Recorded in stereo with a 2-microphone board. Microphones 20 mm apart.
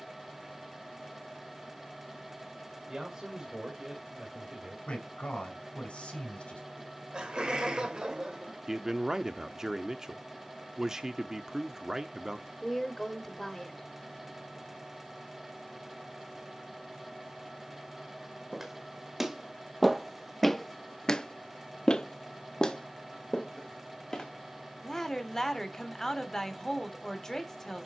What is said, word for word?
The officer was bored, he had nothing to do. Great God, what a scene is just... He had been right about Jerry Mitchell. Was she to be proved right about... We're going to buy it. Ladder, ladder, come out of thy hold, or Drakestail's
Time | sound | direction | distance
2.9 | a man speaking | 30° right (ahead or behind) | 2.5 m
4.9 | a man speaking | 65° left (ahead or behind) | 5 m
6.8 | laughter | 50° right (ahead or behind) | 2 m
8.7 | a man speaking | 25° right (ahead or behind) | 0.9 m
12.6 | a woman speaking | 10° left (ahead or behind) | 1.6 m
18.5 | footsteps | 15° right (ahead or behind) | 1.7 m
24.8 | a woman speaking | 20° left (ahead or behind) | 1.7 m